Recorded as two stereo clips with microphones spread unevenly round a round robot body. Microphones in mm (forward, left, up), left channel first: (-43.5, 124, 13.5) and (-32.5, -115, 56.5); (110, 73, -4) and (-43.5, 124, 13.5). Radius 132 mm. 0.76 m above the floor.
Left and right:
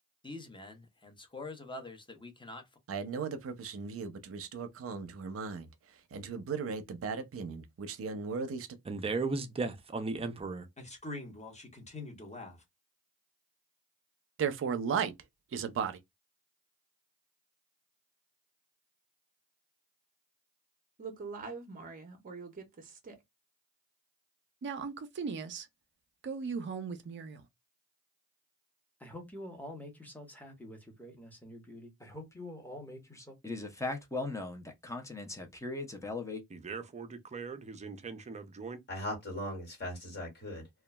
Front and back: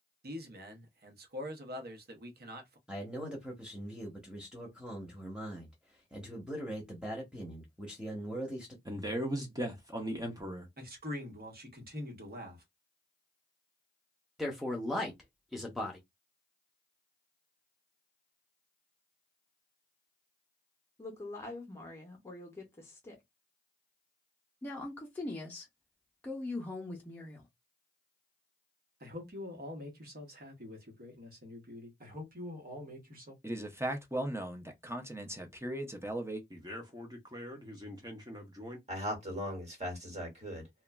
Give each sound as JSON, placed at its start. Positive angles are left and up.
{"t": 0.2, "sound": "a man speaking", "azimuth_deg": 155, "distance_m": 0.7}
{"t": 2.9, "sound": "a man speaking", "azimuth_deg": -110, "distance_m": 0.6}
{"t": 8.8, "sound": "a man speaking", "azimuth_deg": -145, "distance_m": 0.5}
{"t": 10.8, "sound": "a man speaking", "azimuth_deg": 145, "distance_m": 1.1}
{"t": 14.4, "sound": "a man speaking", "azimuth_deg": -100, "distance_m": 0.5}
{"t": 21.0, "sound": "a woman speaking", "azimuth_deg": -55, "distance_m": 0.7}
{"t": 24.6, "sound": "a woman speaking", "azimuth_deg": -85, "distance_m": 0.5}
{"t": 29.0, "sound": "a man speaking", "azimuth_deg": 165, "distance_m": 1.0}
{"t": 32.0, "sound": "a man speaking", "azimuth_deg": 160, "distance_m": 1.2}
{"t": 33.4, "sound": "a man speaking", "azimuth_deg": 95, "distance_m": 0.6}
{"t": 36.5, "sound": "a man speaking", "azimuth_deg": -145, "distance_m": 0.5}
{"t": 38.9, "sound": "a man speaking", "azimuth_deg": 120, "distance_m": 1.6}